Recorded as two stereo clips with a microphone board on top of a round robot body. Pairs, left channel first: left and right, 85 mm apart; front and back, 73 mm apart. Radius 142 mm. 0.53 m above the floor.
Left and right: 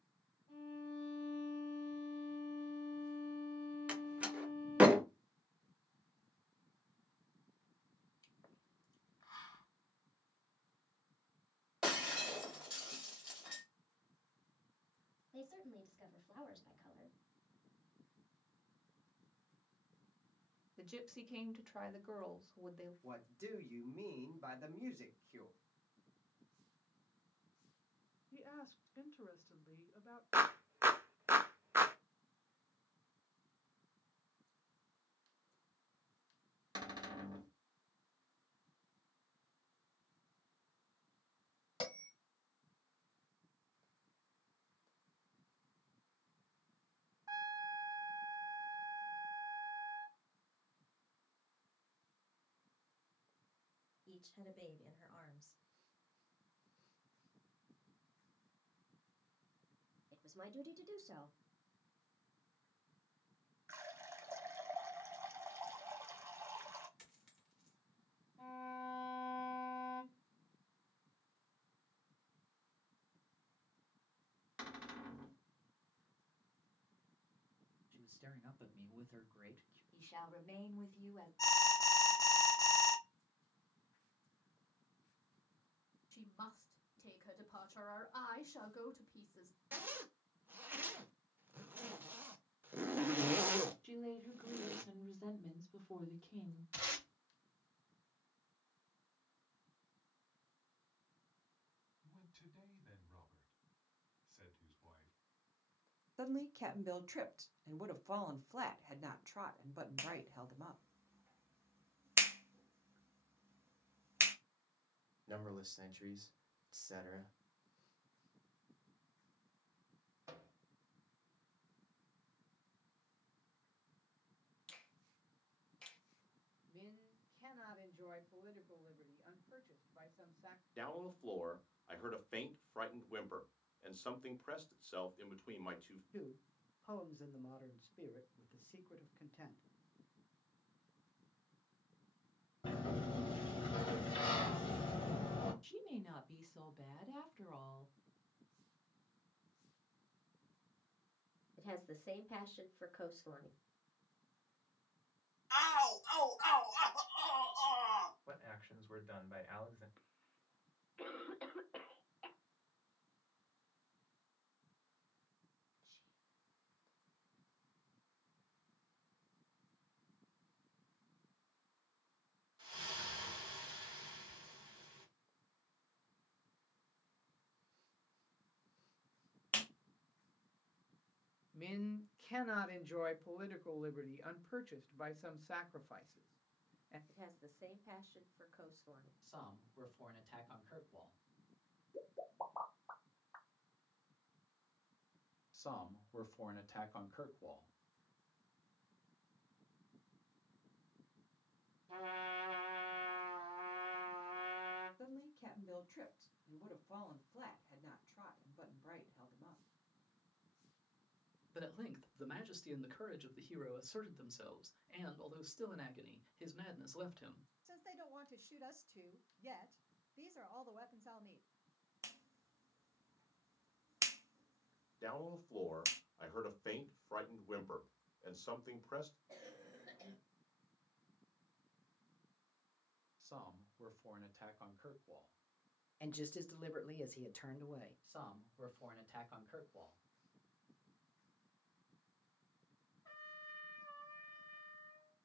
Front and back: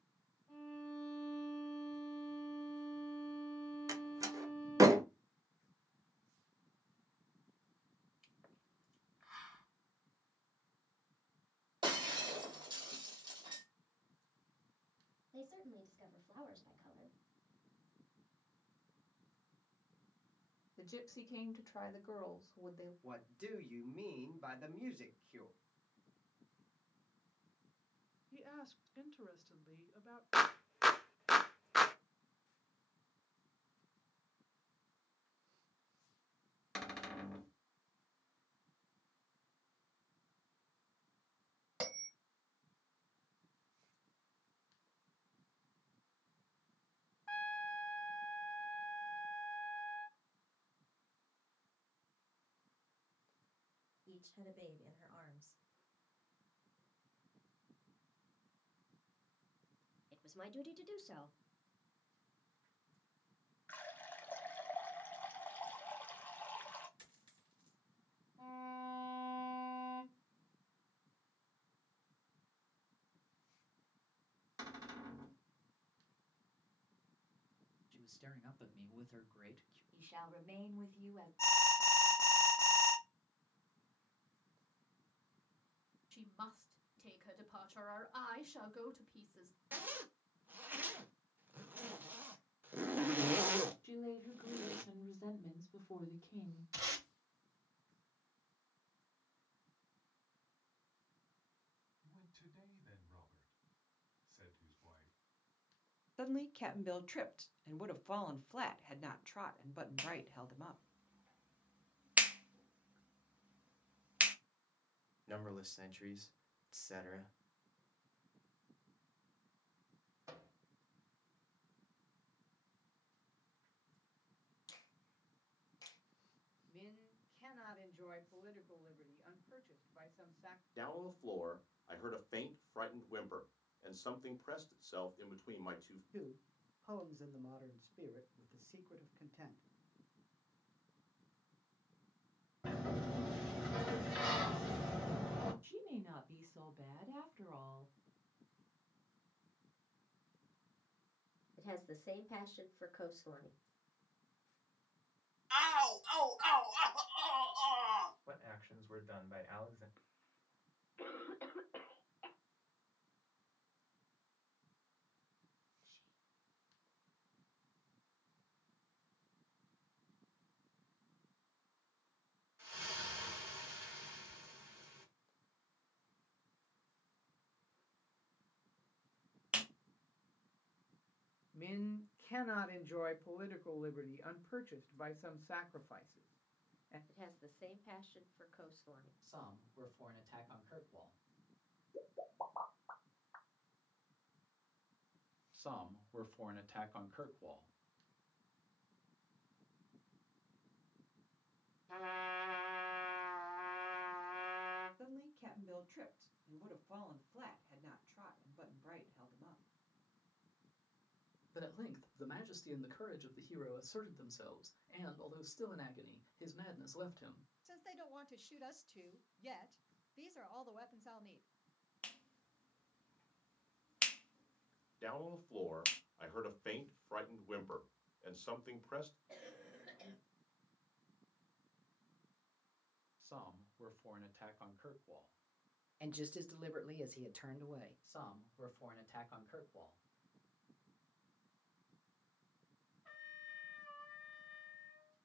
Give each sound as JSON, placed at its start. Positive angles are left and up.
{"t": 0.5, "sound": "a violin", "azimuth_deg": 85, "distance_m": 1.1}
{"t": 3.9, "sound": "a door slam", "azimuth_deg": -160, "distance_m": 0.7}
{"t": 8.2, "sound": "a pop", "azimuth_deg": 100, "distance_m": 1.6}
{"t": 11.8, "sound": "breaking glass", "azimuth_deg": -170, "distance_m": 1.5}
{"t": 15.3, "sound": "a woman speaking", "azimuth_deg": -170, "distance_m": 1.9}
{"t": 20.8, "sound": "a woman speaking", "azimuth_deg": -10, "distance_m": 0.9}
{"t": 23.0, "sound": "a man speaking", "azimuth_deg": -115, "distance_m": 1.2}
{"t": 28.3, "sound": "a woman speaking", "azimuth_deg": 90, "distance_m": 0.7}
{"t": 30.3, "sound": "a clap", "azimuth_deg": -85, "distance_m": 0.5}
{"t": 36.8, "sound": "a cupboard door", "azimuth_deg": -85, "distance_m": 1.1}
{"t": 41.8, "sound": "a bell", "azimuth_deg": 100, "distance_m": 1.3}
{"t": 47.3, "sound": "a trumpet", "azimuth_deg": -70, "distance_m": 0.6}
{"t": 54.1, "sound": "a woman speaking", "azimuth_deg": 165, "distance_m": 1.0}
{"t": 60.1, "sound": "a woman speaking", "azimuth_deg": -85, "distance_m": 0.8}
{"t": 63.7, "sound": "a running tap", "azimuth_deg": -55, "distance_m": 0.6}
{"t": 67.0, "sound": "a dropped coin", "azimuth_deg": 180, "distance_m": 1.4}
{"t": 68.4, "sound": "a violin", "azimuth_deg": 180, "distance_m": 1.1}
{"t": 74.6, "sound": "a cupboard door", "azimuth_deg": -165, "distance_m": 1.8}
{"t": 77.9, "sound": "a man speaking", "azimuth_deg": -85, "distance_m": 1.1}
{"t": 79.9, "sound": "a woman speaking", "azimuth_deg": 135, "distance_m": 1.3}
{"t": 81.4, "sound": "an alarm", "azimuth_deg": 45, "distance_m": 0.7}
{"t": 86.1, "sound": "a woman speaking", "azimuth_deg": 100, "distance_m": 1.0}
{"t": 89.7, "sound": "a zipper", "azimuth_deg": -135, "distance_m": 0.5}
{"t": 93.8, "sound": "a woman speaking", "azimuth_deg": 15, "distance_m": 1.1}
{"t": 96.7, "sound": "tape being pulled", "azimuth_deg": -150, "distance_m": 1.4}
{"t": 102.0, "sound": "a man speaking", "azimuth_deg": -170, "distance_m": 1.8}
{"t": 106.2, "sound": "a woman speaking", "azimuth_deg": -70, "distance_m": 0.7}
{"t": 110.0, "sound": "a clap", "azimuth_deg": -125, "distance_m": 0.6}
{"t": 115.3, "sound": "a man speaking", "azimuth_deg": -100, "distance_m": 1.1}
{"t": 120.3, "sound": "a microwave", "azimuth_deg": -140, "distance_m": 0.8}
{"t": 124.7, "sound": "a finger snap", "azimuth_deg": 10, "distance_m": 0.6}
{"t": 126.7, "sound": "a man speaking", "azimuth_deg": -90, "distance_m": 1.4}
{"t": 130.8, "sound": "a man speaking", "azimuth_deg": 15, "distance_m": 0.9}
{"t": 136.1, "sound": "a man speaking", "azimuth_deg": 145, "distance_m": 0.8}
{"t": 142.6, "sound": "a sliding door", "azimuth_deg": 105, "distance_m": 1.2}
{"t": 145.6, "sound": "a woman speaking", "azimuth_deg": 175, "distance_m": 1.0}
{"t": 151.6, "sound": "a woman speaking", "azimuth_deg": 30, "distance_m": 0.8}
{"t": 155.5, "sound": "a shout", "azimuth_deg": 110, "distance_m": 1.0}
{"t": 158.3, "sound": "a man speaking", "azimuth_deg": -160, "distance_m": 1.7}
{"t": 160.0, "sound": "a cough", "azimuth_deg": 25, "distance_m": 0.8}
{"t": 165.8, "sound": "whispering", "azimuth_deg": -135, "distance_m": 1.3}
{"t": 172.6, "sound": "a splash", "azimuth_deg": -125, "distance_m": 1.2}
{"t": 179.5, "sound": "a clap", "azimuth_deg": 130, "distance_m": 0.8}
{"t": 181.5, "sound": "a man speaking", "azimuth_deg": 5, "distance_m": 0.6}
{"t": 187.1, "sound": "a woman speaking", "azimuth_deg": -60, "distance_m": 0.7}
{"t": 189.2, "sound": "a man speaking", "azimuth_deg": 180, "distance_m": 1.7}
{"t": 191.9, "sound": "a pop", "azimuth_deg": 30, "distance_m": 1.5}
{"t": 195.5, "sound": "a man speaking", "azimuth_deg": 120, "distance_m": 0.9}
{"t": 201.9, "sound": "a trumpet", "azimuth_deg": -90, "distance_m": 1.1}
{"t": 205.0, "sound": "a woman speaking", "azimuth_deg": 130, "distance_m": 0.9}
{"t": 211.5, "sound": "a man speaking", "azimuth_deg": -10, "distance_m": 1.0}
{"t": 217.7, "sound": "a woman speaking", "azimuth_deg": -95, "distance_m": 0.7}
{"t": 222.0, "sound": "a clap", "azimuth_deg": -65, "distance_m": 0.5}
{"t": 225.0, "sound": "a man speaking", "azimuth_deg": 70, "distance_m": 1.0}
{"t": 229.3, "sound": "a cough", "azimuth_deg": -110, "distance_m": 1.1}
{"t": 233.2, "sound": "a man speaking", "azimuth_deg": -130, "distance_m": 0.9}
{"t": 236.0, "sound": "a man speaking", "azimuth_deg": 135, "distance_m": 0.7}
{"t": 238.0, "sound": "a man speaking", "azimuth_deg": -35, "distance_m": 1.2}
{"t": 243.1, "sound": "a trumpet", "azimuth_deg": 75, "distance_m": 1.5}